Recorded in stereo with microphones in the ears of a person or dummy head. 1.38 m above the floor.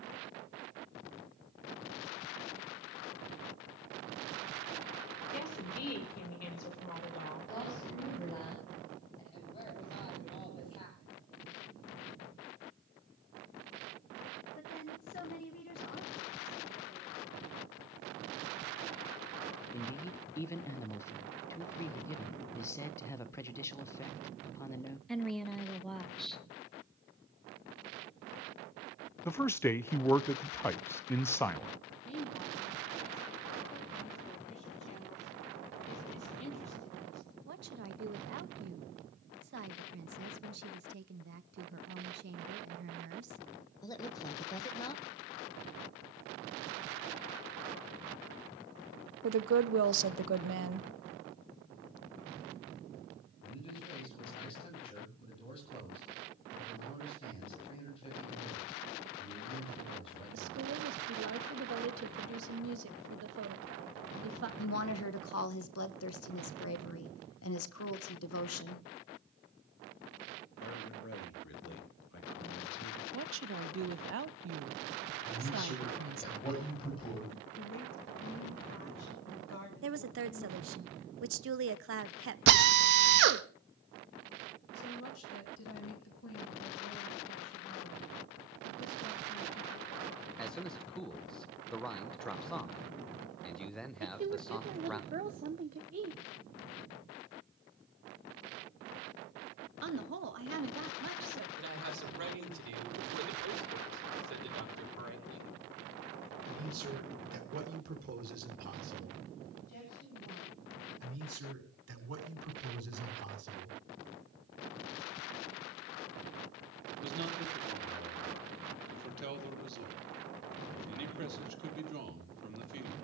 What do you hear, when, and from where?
5.3 s a woman speaking: 50° left (ahead or behind), 5 m; by 7.4 s 65° left (ahead or behind), 7 m
7.5 s a woman speaking: 25° left (ahead or behind), 9 m
9.3 s a woman speaking: 35° left (ahead or behind), 9 m
14.6 s a woman speaking: 50° left (ahead or behind), 3 m
19.7 s a man speaking: 20° left (ahead or behind), 0.9 m
25.1 s a woman speaking: 5° left (ahead or behind), 1.6 m
29.2 s a man speaking: 10° left (ahead or behind), 0.5 m
32.0 s a woman speaking: 30° left (ahead or behind), 3 m
37.5 s a woman speaking: 60° right (ahead or behind), 1.3 m
43.8 s a woman speaking: 25° left (ahead or behind), 1.1 m
49.2 s a woman speaking: 75° right (ahead or behind), 0.8 m
53.4 s a man speaking: 35° left (ahead or behind), 8 m
60.3 s a woman speaking: 75° right (ahead or behind), 2.0 m
64.6 s a woman speaking: 80° left, 1.4 m
70.6 s a man speaking: 75° left (ahead or behind), 2.5 m
73.1 s a woman speaking: 65° right (ahead or behind), 0.7 m
75.2 s a man speaking: 35° left (ahead or behind), 8.5 m
77.3 s a woman speaking: 65° left (ahead or behind), 6 m
79.8 s a woman speaking: 70° right (ahead or behind), 0.9 m
82.5 s a drill: 70° right (ahead or behind), 1.8 m
84.8 s a woman speaking: 70° left (ahead or behind), 3 m
90.4 s a man speaking: centre (ahead or behind), 1.2 m
94.0 s a woman speaking: 45° right (ahead or behind), 1.0 m
99.8 s a woman speaking: 75° right (ahead or behind), 2.5 m
101.6 s a man speaking: 75° right (ahead or behind), 6 m
106.4 s a man speaking: 55° right (ahead or behind), 4 m
109.5 s a woman speaking: 60° left (ahead or behind), 8.5 m
111.0 s a man speaking: 85° right, 5.5 m
116.9 s a man speaking: 55° right (ahead or behind), 3.5 m